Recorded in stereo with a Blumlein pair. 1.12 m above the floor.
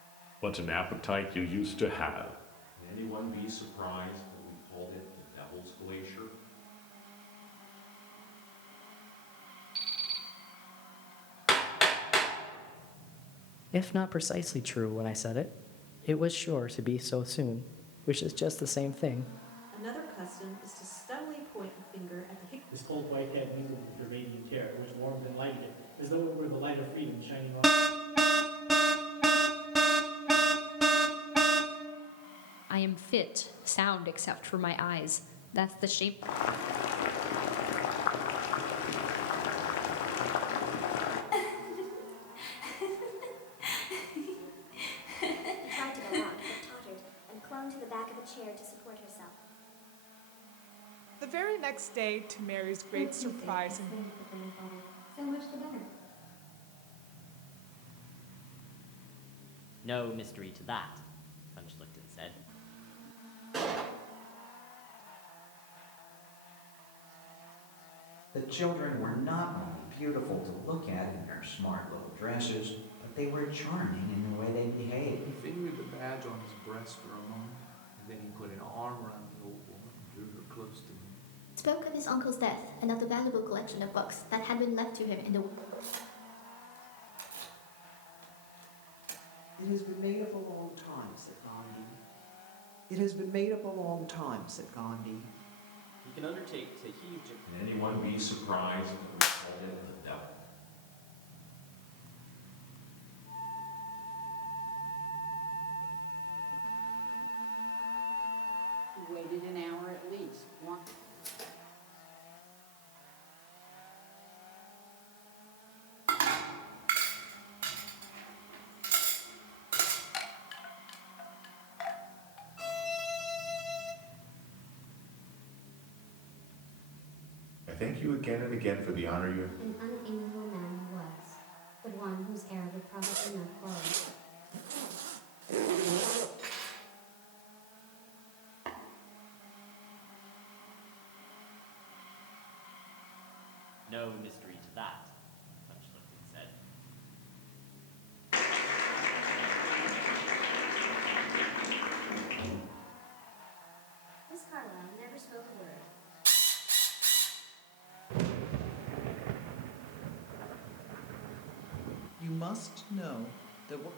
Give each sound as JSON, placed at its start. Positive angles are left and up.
{"t": 0.4, "sound": "a man speaking", "azimuth_deg": 15, "distance_m": 1.2}
{"t": 2.8, "sound": "a man speaking", "azimuth_deg": 60, "distance_m": 2.5}
{"t": 9.8, "sound": "an alarm clock", "azimuth_deg": -15, "distance_m": 6.5}
{"t": 11.5, "sound": "hammering", "azimuth_deg": 15, "distance_m": 5.0}
{"t": 13.7, "sound": "a man speaking", "azimuth_deg": 20, "distance_m": 0.5}
{"t": 19.7, "sound": "a woman speaking", "azimuth_deg": -5, "distance_m": 3.5}
{"t": 22.7, "sound": "a man speaking", "azimuth_deg": -65, "distance_m": 2.0}
{"t": 27.6, "sound": "an alarm", "azimuth_deg": -5, "distance_m": 1.3}
{"t": 32.7, "sound": "a woman speaking", "azimuth_deg": 60, "distance_m": 0.5}
{"t": 36.2, "sound": "boiling", "azimuth_deg": 55, "distance_m": 1.1}
{"t": 41.3, "sound": "a giggle", "azimuth_deg": 35, "distance_m": 3.0}
{"t": 45.6, "sound": "a woman speaking", "azimuth_deg": 20, "distance_m": 3.0}
{"t": 51.2, "sound": "a woman speaking", "azimuth_deg": -45, "distance_m": 0.6}
{"t": 52.9, "sound": "a woman speaking", "azimuth_deg": 20, "distance_m": 7.5}
{"t": 59.8, "sound": "a man speaking", "azimuth_deg": 20, "distance_m": 0.8}
{"t": 63.5, "sound": "a gunshot", "azimuth_deg": -15, "distance_m": 5.5}
{"t": 68.3, "sound": "a man speaking", "azimuth_deg": 50, "distance_m": 5.0}
{"t": 75.2, "sound": "a man speaking", "azimuth_deg": -15, "distance_m": 3.0}
{"t": 81.6, "sound": "a woman speaking", "azimuth_deg": 60, "distance_m": 0.9}
{"t": 85.6, "sound": "keys jangling", "azimuth_deg": -65, "distance_m": 1.8}
{"t": 89.6, "sound": "a woman speaking", "azimuth_deg": 70, "distance_m": 1.5}
{"t": 92.9, "sound": "a woman speaking", "azimuth_deg": -40, "distance_m": 1.3}
{"t": 96.0, "sound": "a man speaking", "azimuth_deg": -35, "distance_m": 3.5}
{"t": 97.5, "sound": "a man speaking", "azimuth_deg": 55, "distance_m": 5.5}
{"t": 99.2, "sound": "a clap", "azimuth_deg": 30, "distance_m": 0.8}
{"t": 103.3, "sound": "a flute", "azimuth_deg": 65, "distance_m": 7.5}
{"t": 109.0, "sound": "a woman speaking", "azimuth_deg": -40, "distance_m": 3.0}
{"t": 110.9, "sound": "footsteps", "azimuth_deg": 10, "distance_m": 3.5}
{"t": 116.1, "sound": "dishes clattering", "azimuth_deg": -60, "distance_m": 1.6}
{"t": 120.1, "sound": "a chime", "azimuth_deg": 30, "distance_m": 1.6}
{"t": 122.6, "sound": "a violin", "azimuth_deg": 5, "distance_m": 1.5}
{"t": 127.7, "sound": "a man speaking", "azimuth_deg": -30, "distance_m": 4.5}
{"t": 129.6, "sound": "a woman speaking", "azimuth_deg": -10, "distance_m": 4.0}
{"t": 133.0, "sound": "a zipper", "azimuth_deg": -60, "distance_m": 0.7}
{"t": 136.4, "sound": "cutlery clinking", "azimuth_deg": -30, "distance_m": 5.5}
{"t": 138.7, "sound": "tapping", "azimuth_deg": -35, "distance_m": 3.0}
{"t": 143.9, "sound": "a man speaking", "azimuth_deg": -45, "distance_m": 1.8}
{"t": 148.3, "sound": "a clap", "azimuth_deg": 60, "distance_m": 1.9}
{"t": 154.3, "sound": "a woman speaking", "azimuth_deg": -35, "distance_m": 4.5}
{"t": 156.2, "sound": "a drill", "azimuth_deg": -70, "distance_m": 1.2}
{"t": 158.1, "sound": "a crack", "azimuth_deg": -50, "distance_m": 0.5}
{"t": 162.2, "sound": "a woman speaking", "azimuth_deg": 15, "distance_m": 1.4}